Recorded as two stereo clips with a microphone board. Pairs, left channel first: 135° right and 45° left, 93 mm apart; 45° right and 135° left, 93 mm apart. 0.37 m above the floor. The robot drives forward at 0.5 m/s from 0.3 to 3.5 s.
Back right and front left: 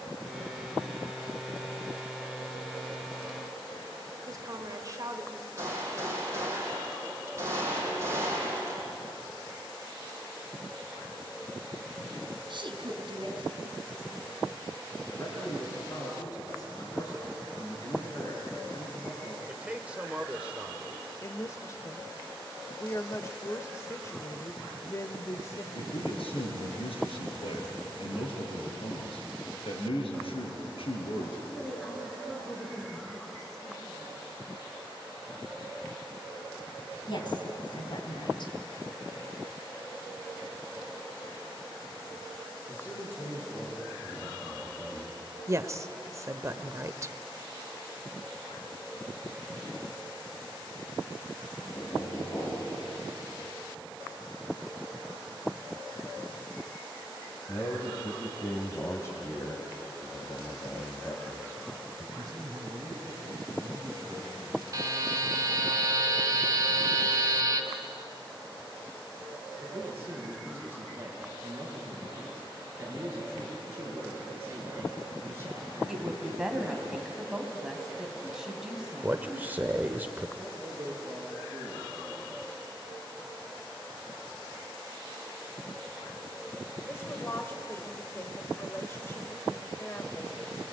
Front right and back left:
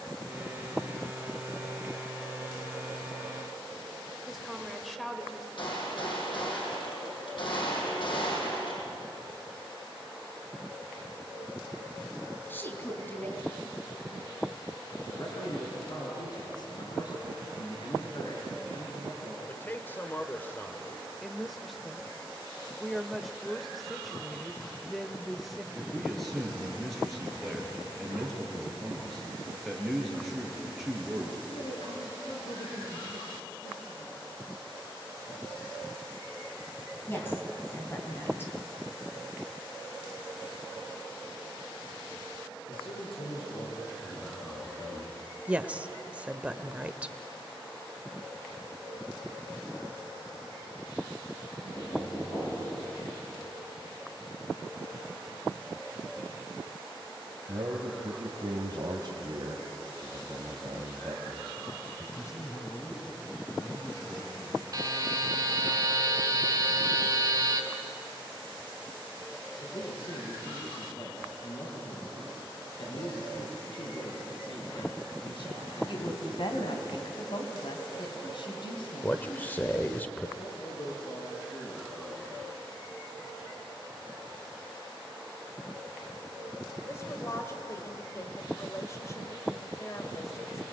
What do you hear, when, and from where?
4.3 s a woman speaking: 45° left, 1.7 m
5.6 s a gunshot: 15° right, 5.5 m
12.5 s a woman speaking: 20° left, 4 m
15.1 s a man speaking: 85° right, 5.5 m
19.5 s a man speaking: 10° right, 1.2 m
21.2 s a woman speaking: 135° right, 0.9 m
25.7 s a man speaking: 135° right, 5.5 m
31.5 s a woman speaking: 45° right, 5.5 m
37.1 s a woman speaking: 110° right, 3.5 m
42.7 s a man speaking: 65° right, 8 m
45.5 s a woman speaking: 70° left, 1.0 m
51.7 s knocking: 95° right, 8 m
57.5 s a man speaking: 170° left, 2.5 m
62.2 s a man speaking: 5° left, 2.5 m
64.7 s a buzzer: 95° left, 2.5 m
69.6 s a man speaking: 15° right, 6.5 m
75.9 s a woman speaking: 35° right, 3 m
79.0 s a man speaking: straight ahead, 1.0 m
80.4 s a man speaking: 15° right, 8 m
86.9 s a woman speaking: 85° right, 1.8 m